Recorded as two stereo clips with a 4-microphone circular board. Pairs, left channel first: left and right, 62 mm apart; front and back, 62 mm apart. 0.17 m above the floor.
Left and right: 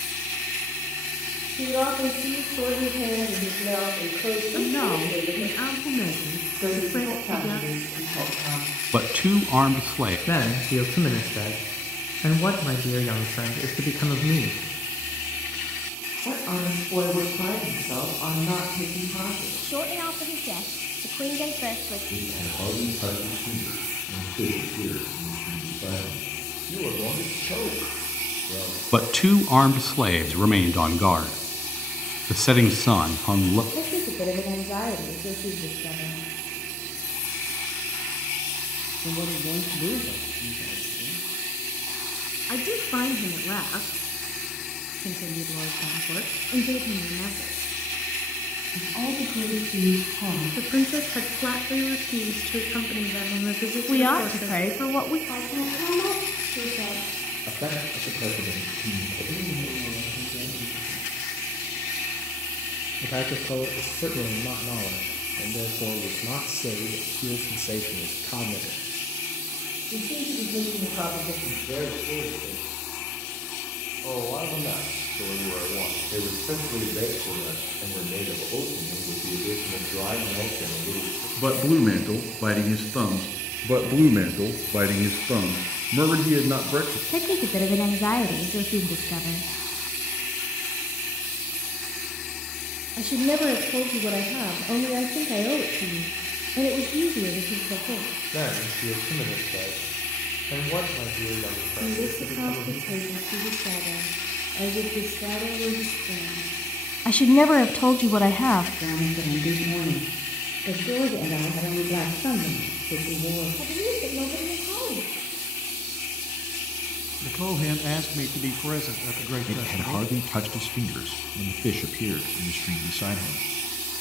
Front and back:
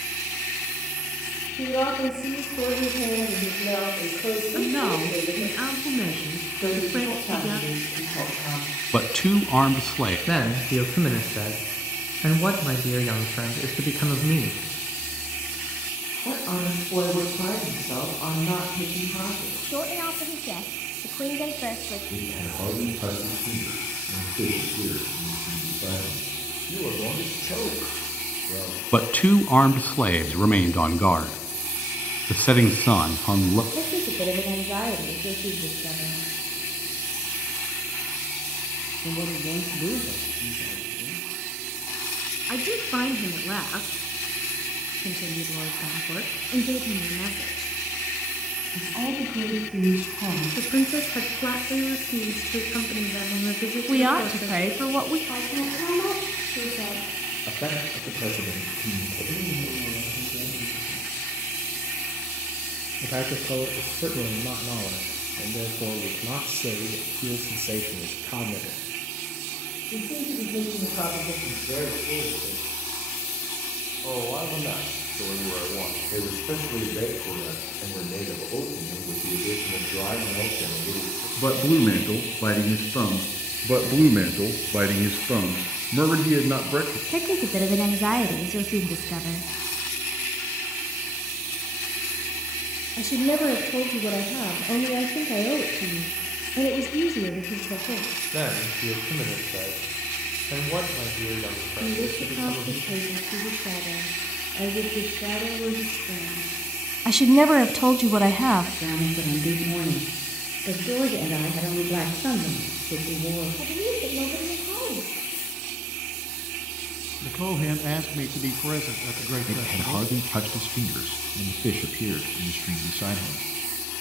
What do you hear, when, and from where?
1.6 s a woman speaking: 15° right, 7 m
4.5 s a woman speaking: 105° left, 2.5 m
6.6 s a woman speaking: 30° right, 9 m
8.9 s a man speaking: 65° right, 1.0 m
10.3 s a man speaking: 80° left, 1.8 m
16.2 s a woman speaking: 30° left, 8.5 m
19.6 s a man speaking: 5° left, 1.2 m
22.1 s a man speaking: 130° left, 7 m
26.7 s a man speaking: 25° left, 5 m
28.9 s a man speaking: 10° left, 1.1 m
33.7 s a woman speaking: 115° left, 4.5 m
39.0 s a man speaking: 15° left, 3 m
42.5 s a woman speaking: 80° left, 1.9 m
48.7 s a woman speaking: 125° right, 6.5 m
50.6 s a woman speaking: 15° left, 2.5 m
53.9 s a woman speaking: 120° left, 1.2 m
55.3 s a woman speaking: 45° left, 6 m
57.5 s a man speaking: 75° right, 6 m
59.3 s a man speaking: straight behind, 8 m
63.0 s a man speaking: 130° left, 3 m
69.9 s a man speaking: 10° right, 8.5 m
74.0 s a man speaking: 90° left, 5 m
76.1 s a man speaking: 25° right, 8.5 m
81.4 s a man speaking: 5° left, 2.5 m
83.6 s a man speaking: 125° right, 2 m
87.1 s a woman speaking: 90° left, 1.3 m
93.0 s a woman speaking: 20° right, 3 m
98.3 s a man speaking: 105° left, 4.5 m
101.8 s a woman speaking: 125° right, 3 m
107.0 s a woman speaking: 105° left, 1.0 m
108.8 s a woman speaking: 90° left, 3.5 m
113.6 s a woman speaking: 165° right, 5.5 m
117.2 s a man speaking: 160° left, 1.0 m
119.5 s a man speaking: straight behind, 1.0 m